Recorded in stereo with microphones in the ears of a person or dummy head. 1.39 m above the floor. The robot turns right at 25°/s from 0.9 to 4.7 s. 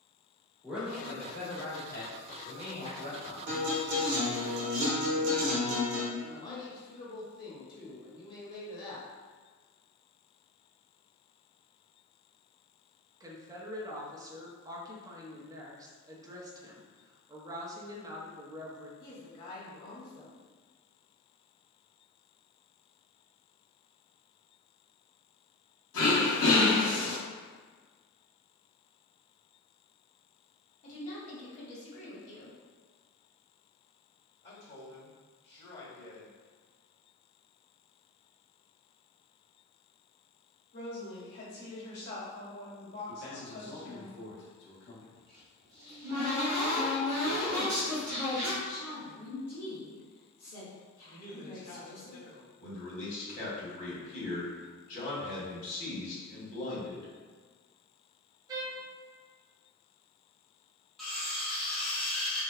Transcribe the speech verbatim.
We're looking at the feather around the tent, the maniac reptile. A mighty disputable thing, too, but you may lay to that. Confederate officer occupying the next addressed him, arousing him out of the reverie. He is the guy who owns them. Rosalie had seated herself on one of the boxes. The was looking forward to accompany. Indeed, said Captain Grace. When the released captive reappeared, John had him seized and blinded.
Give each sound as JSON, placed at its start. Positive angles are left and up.
{"t": 0.6, "sound": "a man speaking", "azimuth_deg": 0, "distance_m": 1.2}
{"t": 3.5, "sound": "a guitar", "azimuth_deg": -120, "distance_m": 0.9}
{"t": 6.2, "sound": "a man speaking", "side_deg": 30, "distance_m": 1.0}
{"t": 13.2, "sound": "a woman speaking", "side_deg": -15, "distance_m": 0.5}
{"t": 19.0, "sound": "a woman speaking", "side_deg": 25, "distance_m": 0.8}
{"t": 25.9, "sound": "throat clearing", "side_deg": 70, "distance_m": 1.1}
{"t": 30.8, "sound": "a woman speaking", "side_deg": 50, "distance_m": 1.2}
{"t": 34.4, "sound": "a man speaking", "side_deg": 55, "distance_m": 1.1}
{"t": 40.7, "sound": "a woman speaking", "side_deg": 75, "distance_m": 1.5}
{"t": 43.1, "sound": "a man speaking", "side_deg": 75, "distance_m": 1.2}
{"t": 45.1, "sound": "a cupboard door", "side_deg": -45, "distance_m": 0.6}
{"t": 48.6, "sound": "a woman speaking", "side_deg": 50, "distance_m": 0.7}
{"t": 51.1, "sound": "a man speaking", "side_deg": 45, "distance_m": 0.8}
{"t": 52.6, "sound": "a man speaking", "side_deg": 55, "distance_m": 1.3}
{"t": 58.5, "sound": "a trumpet", "side_deg": -20, "distance_m": 0.7}
{"t": 61.0, "sound": "cutlery clinking", "side_deg": 0, "distance_m": 0.6}